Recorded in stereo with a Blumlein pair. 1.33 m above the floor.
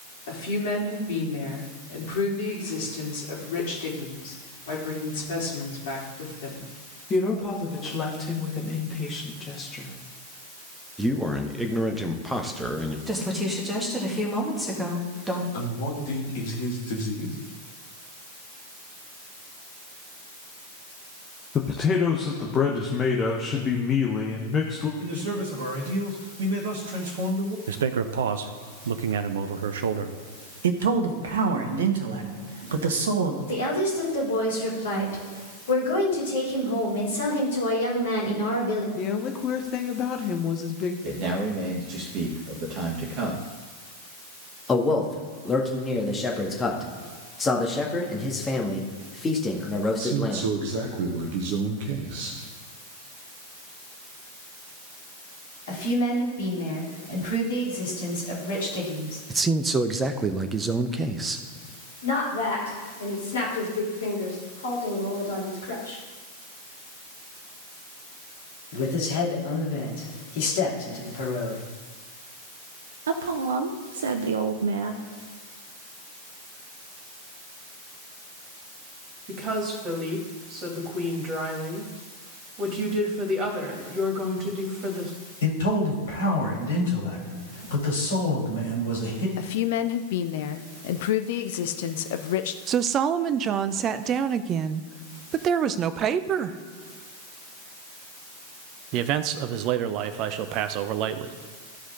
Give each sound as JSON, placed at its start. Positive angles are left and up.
{"t": 0.3, "sound": "a woman speaking", "azimuth_deg": 55, "distance_m": 3.5}
{"t": 7.1, "sound": "a woman speaking", "azimuth_deg": 20, "distance_m": 2.5}
{"t": 11.0, "sound": "a man speaking", "azimuth_deg": -5, "distance_m": 1.2}
{"t": 13.1, "sound": "a woman speaking", "azimuth_deg": -5, "distance_m": 2.5}
{"t": 15.5, "sound": "a man speaking", "azimuth_deg": 50, "distance_m": 3.0}
{"t": 21.6, "sound": "a man speaking", "azimuth_deg": 25, "distance_m": 1.1}
{"t": 25.0, "sound": "a man speaking", "azimuth_deg": -50, "distance_m": 1.8}
{"t": 27.7, "sound": "a man speaking", "azimuth_deg": -65, "distance_m": 0.8}
{"t": 30.6, "sound": "a man speaking", "azimuth_deg": -65, "distance_m": 1.4}
{"t": 33.5, "sound": "a woman speaking", "azimuth_deg": 65, "distance_m": 4.0}
{"t": 38.9, "sound": "a woman speaking", "azimuth_deg": 35, "distance_m": 1.2}
{"t": 41.0, "sound": "a man speaking", "azimuth_deg": -40, "distance_m": 1.7}
{"t": 44.7, "sound": "a man speaking", "azimuth_deg": 15, "distance_m": 1.9}
{"t": 49.9, "sound": "a man speaking", "azimuth_deg": -50, "distance_m": 1.2}
{"t": 55.7, "sound": "a woman speaking", "azimuth_deg": 60, "distance_m": 4.0}
{"t": 59.3, "sound": "a man speaking", "azimuth_deg": -15, "distance_m": 0.8}
{"t": 62.0, "sound": "a woman speaking", "azimuth_deg": 65, "distance_m": 4.0}
{"t": 68.7, "sound": "a man speaking", "azimuth_deg": 50, "distance_m": 3.0}
{"t": 73.1, "sound": "a woman speaking", "azimuth_deg": -65, "distance_m": 0.7}
{"t": 79.3, "sound": "a woman speaking", "azimuth_deg": -30, "distance_m": 2.5}
{"t": 85.4, "sound": "a man speaking", "azimuth_deg": 65, "distance_m": 4.0}
{"t": 89.4, "sound": "a woman speaking", "azimuth_deg": 55, "distance_m": 0.7}
{"t": 92.7, "sound": "a woman speaking", "azimuth_deg": -30, "distance_m": 0.6}
{"t": 98.9, "sound": "a man speaking", "azimuth_deg": -40, "distance_m": 0.6}